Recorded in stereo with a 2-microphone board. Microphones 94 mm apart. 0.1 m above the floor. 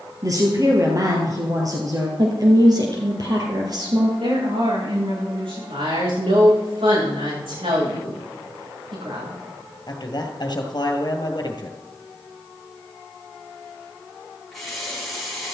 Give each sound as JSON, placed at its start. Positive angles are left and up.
{"t": 0.2, "sound": "a woman speaking", "side_deg": -40, "distance_m": 2.5}
{"t": 2.2, "sound": "a woman speaking", "side_deg": -45, "distance_m": 2.5}
{"t": 4.2, "sound": "a woman speaking", "side_deg": -80, "distance_m": 8.5}
{"t": 5.7, "sound": "a woman speaking", "side_deg": -80, "distance_m": 8.0}
{"t": 9.9, "sound": "a man speaking", "side_deg": 45, "distance_m": 2.0}
{"t": 14.5, "sound": "a running tap", "side_deg": 0, "distance_m": 5.5}